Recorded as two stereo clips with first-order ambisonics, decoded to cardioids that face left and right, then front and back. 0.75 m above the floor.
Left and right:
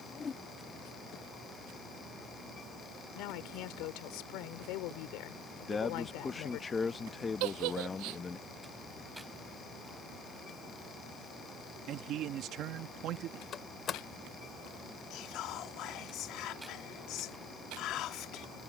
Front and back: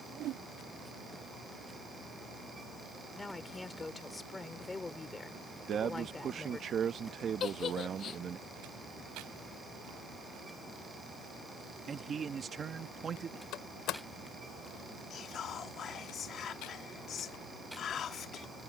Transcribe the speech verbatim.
Now I can't go till spring, but they will be there. Dad like was that. pushing Never chairs and tables around in an... And he, in his turn, pointed... It always happens after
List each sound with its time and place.
0.1 s a whoosh: 150° left
3.1 s a woman speaking: 80° left
5.7 s a man speaking: 145° left
7.4 s a giggle: 65° right
11.9 s a man speaking: 120° right
13.5 s a door slam: 35° left
15.1 s whispering: 55° left